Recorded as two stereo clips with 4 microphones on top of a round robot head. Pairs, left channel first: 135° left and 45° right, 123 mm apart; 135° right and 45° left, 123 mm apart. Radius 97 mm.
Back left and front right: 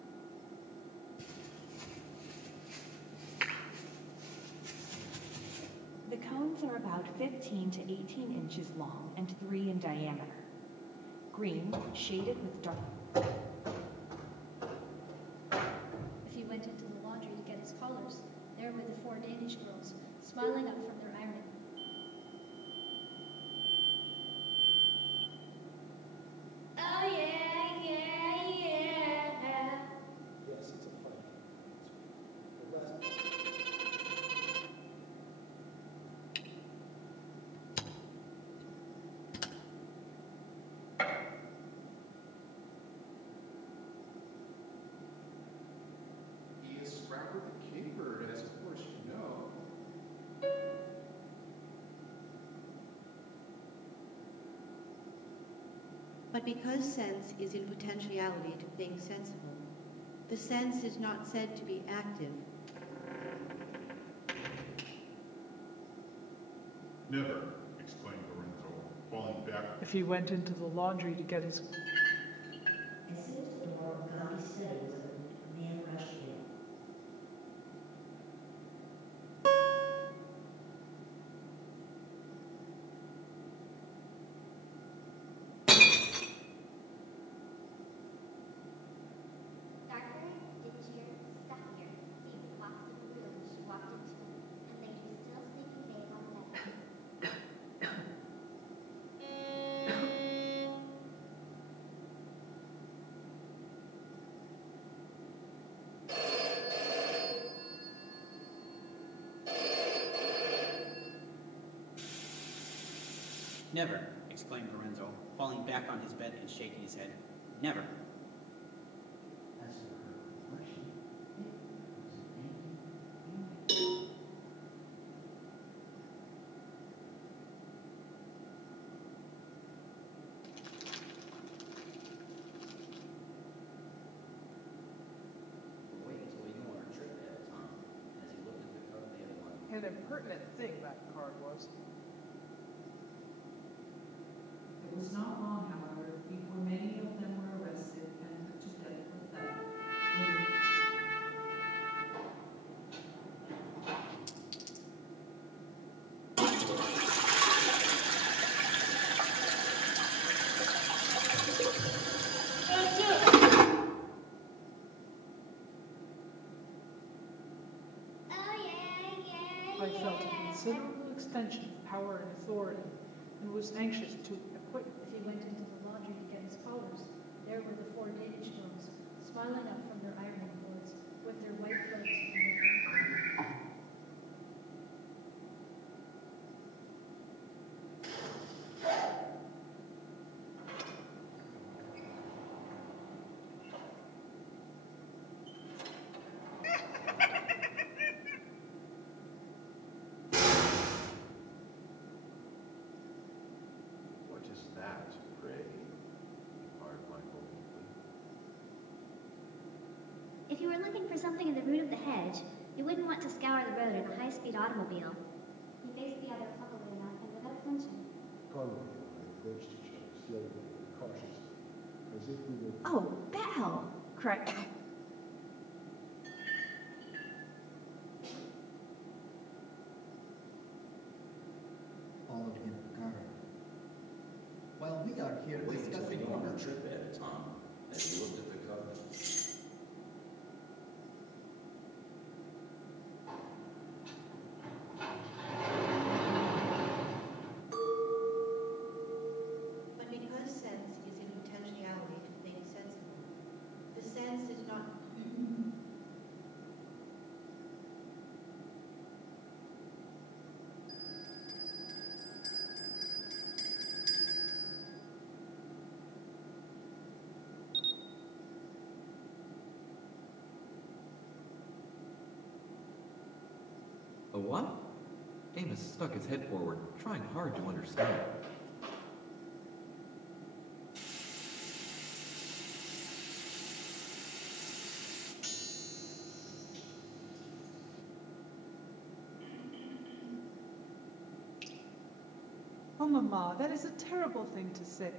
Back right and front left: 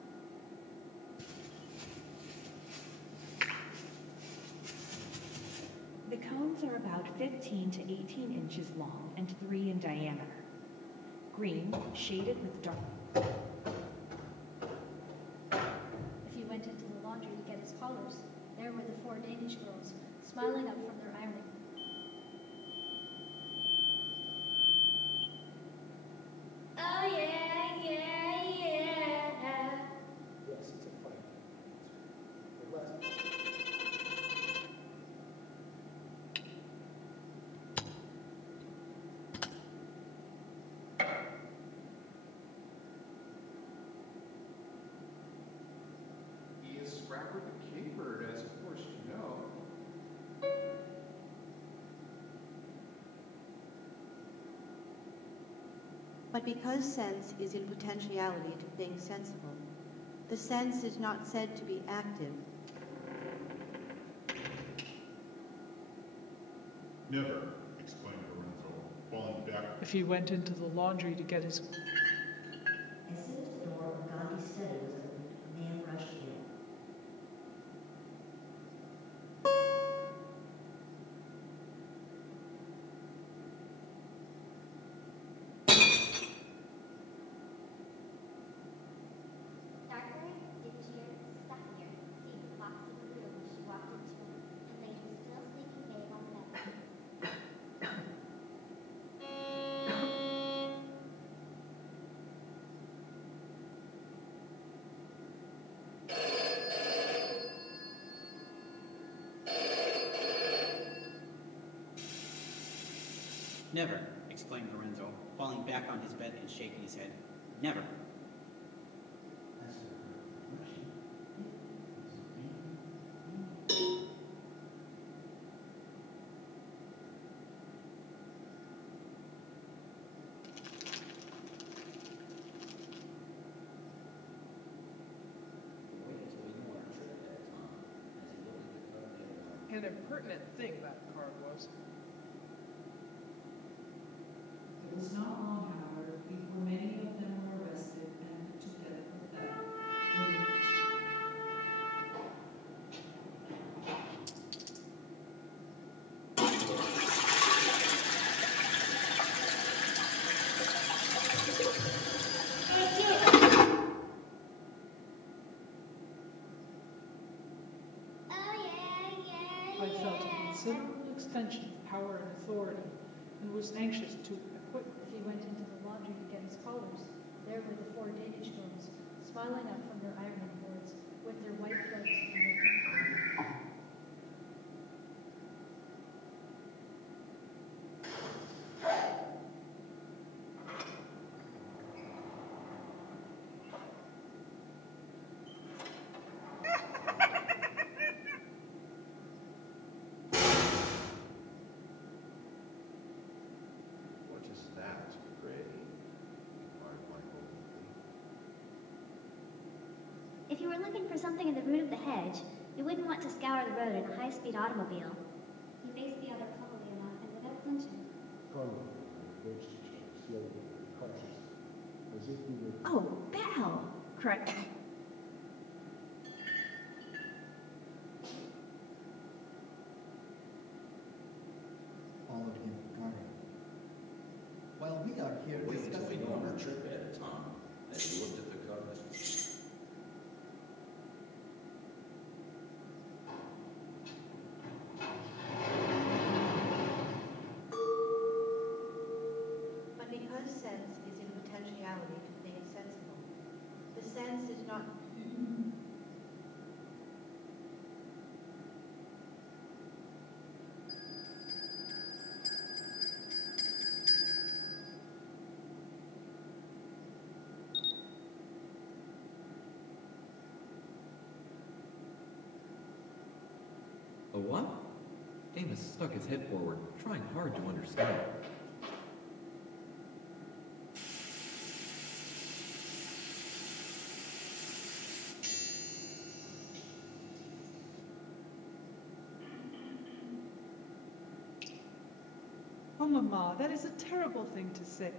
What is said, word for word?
The cones are about fifteen to eighteen inches long and three in diameter. Green, shaded with dark. If you went into the laundry to get his collars, there were the four Danish girls, smiling up from their ironing. Oh yeah, yeah, yeah. Yes, it's a fight. It lasts. He is Scrapper the Kingbird, as of course you know. But because sense is in potentiality to things sensible, the sense is not said to be active. Never, exclaimed Lorenzo, falling back. If he went into the laundry to get his... As soon as the door of Gandhi's study was opened, a man rushed in. Darker, dingier, stuffier seemed the box in the room as she walked into it and laid her still sleeping babe on the bed. Never, exclaimed Lorenzo, falling back on his bed and shaking his head. Never. As to her complexion, it was wait until we go on our trip, Dad, Tom, as he looked at the card they had won. An impertinent thing that card was. It was not long, however, before many of them were arrested and put to death for theft. Oh yeah, yeah, I felt a considerable extension of power and authority, and was anxious to equip. If he went into the laundry to get his collars, there were the four Danish girls, smiling up from their ironing boards, with their white throats and their pink. What is that, Gray? Inquired Michael weakly. If you were looking for something in the root of the hedge, you wouldn't want to scour the road in a high-speed automobile. He faced the other humbly enough and without flinching. Carmen and I approached each other slowly and cautiously, as if we were... Oh, Belle! cried... Followed him, Kara. While we are here Wait discussing... Wait until we go on our trip, Ed, Tom, as he looked at the card. But because sense is in potentiality to things sensible, the sense is not... A what? Amos stuck his head forward, trying hard to understand. Oh, Mamma, that is a terrible thing to say.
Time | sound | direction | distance
1.2 | footsteps | 95° left | 2 m
6.1 | a woman speaking | 10° left | 1.4 m
11.7 | running footsteps | 5° left | 2.5 m
16.2 | a woman speaking | 35° right | 3 m
20.4 | a cowbell | 70° left | 4 m
21.8 | an explosion | 100° right | 1.2 m
26.8 | singing | 45° right | 4.5 m
30.4 | a man speaking | 20° right | 7.5 m
33.0 | a violin | 95° right | 0.5 m
36.4 | a camera shutter | 145° left | 0.6 m
41.0 | a gunshot | 65° left | 4 m
46.6 | a man speaking | 40° right | 3 m
50.4 | a piano | 90° left | 2 m
56.3 | a woman speaking | 155° left | 0.8 m
62.7 | a squeak | 55° left | 3 m
64.8 | a finger snap | 30° left | 3.5 m
67.1 | a man speaking | 60° left | 2.5 m
69.8 | a woman speaking | 150° right | 0.7 m
71.7 | a clink | 90° left | 0.6 m
73.1 | a woman speaking | 40° right | 6.5 m
79.5 | a guitar | 70° right | 0.9 m
85.7 | breaking glass | 40° left | 1.0 m
89.9 | a woman speaking | 15° right | 2 m
96.5 | a cough | 30° right | 1.5 m
99.2 | a violin | 55° right | 4 m
106.1 | a phone ringing | 20° left | 5 m
112.0 | frying | 150° right | 2.0 m
113.7 | a man speaking | 5° left | 1.6 m
119.6 | a man speaking | 55° left | 9 m
123.7 | a cowbell | 30° right | 4.5 m
130.4 | crumpling | 170° right | 1.2 m
135.9 | a man speaking | 45° left | 3.5 m
139.7 | a woman speaking | 155° right | 0.9 m
144.8 | a woman speaking | 60° left | 6 m
149.3 | a trumpet | 30° left | 3.5 m
152.1 | a sliding door | 5° left | 1.7 m
154.3 | a clink | 110° left | 0.8 m
156.4 | a toilet flushing | 90° right | 0.8 m
162.7 | a scream | 40° left | 4.5 m
168.3 | singing | 95° left | 1.9 m
169.8 | a woman speaking | 25° left | 3 m
175.0 | a woman speaking | 25° right | 1.4 m
181.7 | a bird | 20° right | 2.5 m
188.0 | a zipper | 30° right | 9 m
190.6 | a sliding door | 35° right | 4.5 m
196.6 | laughter | 115° left | 0.6 m
200.3 | an explosion | 25° right | 2.5 m
204.1 | a man speaking | 60° left | 2 m
210.5 | a woman speaking | 45° right | 1.4 m
215.8 | a woman speaking | 70° left | 5 m
218.5 | a man speaking | 40° left | 2.5 m
222.8 | a woman speaking | 140° right | 0.9 m
224.5 | a cough | 50° left | 1.1 m
226.2 | a clink | 30° left | 5.5 m
228.2 | a snare drum | 15° right | 7.5 m
232.3 | a man speaking | 85° left | 2 m
235.5 | a man speaking | 10° left | 6 m
237.9 | keys jangling | straight ahead | 2 m
243.3 | a sliding door | 125° right | 1.7 m
247.7 | a clink | 65° right | 2 m
250.0 | a woman speaking | 35° right | 7 m
255.0 | a giggle | 30° right | 6 m
260.9 | a bell | 15° left | 4.5 m
267.7 | a camera shutter | 85° right | 0.5 m
274.3 | a man speaking | 160° right | 1.3 m
277.5 | a zipper | 20° left | 5 m
280.9 | frying | 45° left | 2 m
285.4 | a chime | 50° left | 1.8 m
289.4 | throat clearing | 30° right | 7.5 m
291.6 | dripping | 135° right | 0.9 m
293.0 | a woman speaking | 105° right | 0.7 m